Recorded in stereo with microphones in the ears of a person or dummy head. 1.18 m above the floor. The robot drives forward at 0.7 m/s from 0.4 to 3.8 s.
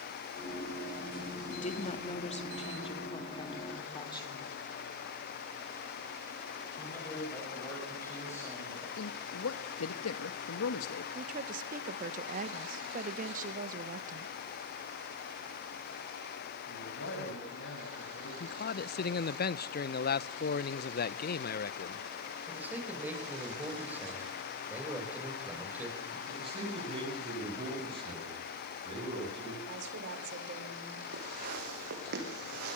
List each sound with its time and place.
1.5 s a woman speaking: 40° left (ahead or behind), 1.7 m; by 4.5 s 20° left (ahead or behind), 3 m
6.8 s a man speaking: 10° left (ahead or behind), 6.5 m
9.0 s a man speaking: 80° left, 1.2 m
11.2 s a woman speaking: 45° right (ahead or behind), 1.3 m
16.7 s a man speaking: 80° left, 7 m
18.4 s a man speaking: 45° left (ahead or behind), 0.6 m
22.5 s a man speaking: 10° right (ahead or behind), 5.5 m
26.3 s a man speaking: 30° right (ahead or behind), 9 m
29.7 s a woman speaking: 60° right (ahead or behind), 4.5 m
31.1 s footsteps: 50° right (ahead or behind), 5 m; by 32.8 s 60° right (ahead or behind), 6.5 m